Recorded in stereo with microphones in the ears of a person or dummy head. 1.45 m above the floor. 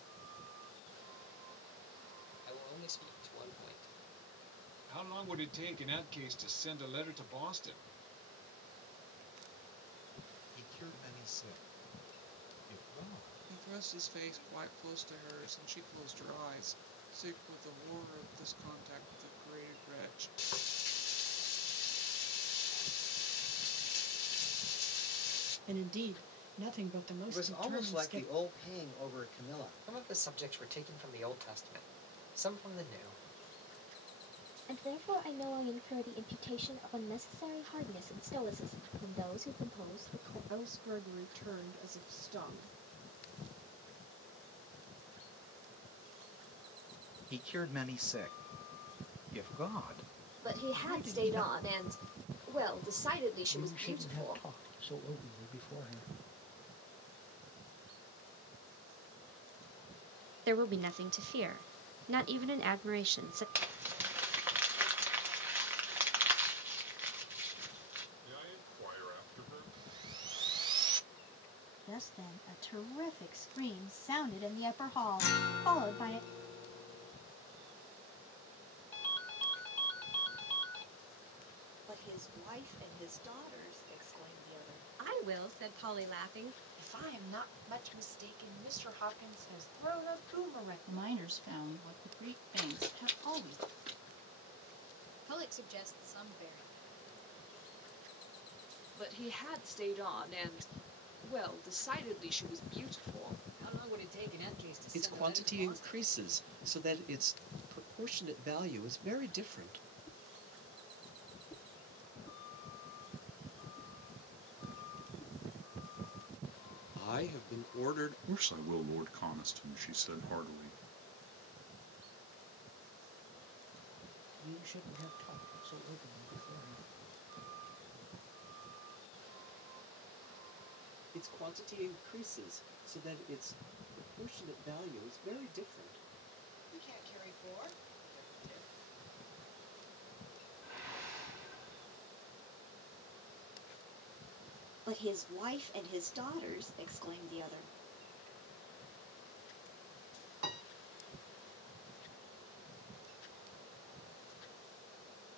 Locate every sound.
2.5 s a man speaking: 55° left (ahead or behind), 1.2 m
4.9 s a man speaking: 25° right (ahead or behind), 1.4 m
10.6 s a man speaking: 50° left (ahead or behind), 1.3 m
13.5 s a woman speaking: 65° right (ahead or behind), 0.8 m
20.4 s frying: 60° left (ahead or behind), 1.2 m
25.7 s a man speaking: 45° right (ahead or behind), 1.1 m
27.3 s a man speaking: 5° left (ahead or behind), 1.4 m
29.9 s a man speaking: 15° right (ahead or behind), 1.5 m
34.7 s a woman speaking: 25° right (ahead or behind), 1.2 m
40.5 s a woman speaking: 65° right (ahead or behind), 0.7 m
47.3 s a man speaking: 5° right (ahead or behind), 0.9 m
50.4 s a woman speaking: 20° right (ahead or behind), 1.0 m
53.5 s a man speaking: 10° left (ahead or behind), 0.8 m
60.5 s a woman speaking: 60° right (ahead or behind), 0.6 m
63.5 s crumpling: 10° right (ahead or behind), 0.6 m
68.2 s a man speaking: 70° right (ahead or behind), 1.4 m
69.7 s sawing: 25° right (ahead or behind), 0.5 m
71.9 s a woman speaking: 15° left (ahead or behind), 0.9 m
75.2 s a guitar: 70° left (ahead or behind), 0.7 m
78.9 s a ringtone: 15° left (ahead or behind), 0.8 m
81.9 s a woman speaking: 10° right (ahead or behind), 0.9 m
85.0 s a woman speaking: 60° right (ahead or behind), 0.7 m
86.8 s a woman speaking: 85° right, 1.4 m
90.9 s a woman speaking: 75° right (ahead or behind), 1.6 m
92.6 s running footsteps: 5° right (ahead or behind), 1.8 m; by 94.0 s 25° right (ahead or behind), 1.5 m
95.3 s a woman speaking: 75° right (ahead or behind), 0.9 m
99.0 s a woman speaking: centre (ahead or behind), 1.1 m
103.6 s a man speaking: 55° right (ahead or behind), 1.1 m
104.9 s a man speaking: 45° right (ahead or behind), 0.8 m
110.1 s a whoosh: 5° left (ahead or behind), 1.8 m
117.0 s a man speaking: 45° left (ahead or behind), 0.6 m
118.3 s a man speaking: 60° right (ahead or behind), 0.6 m
124.4 s a man speaking: 65° right (ahead or behind), 0.9 m
131.1 s a man speaking: 40° right (ahead or behind), 0.9 m
136.7 s a man speaking: 35° left (ahead or behind), 1.2 m
140.6 s a whoosh: 15° right (ahead or behind), 1.7 m
144.9 s a woman speaking: 25° right (ahead or behind), 0.8 m
150.4 s a piano: 55° right (ahead or behind), 1.1 m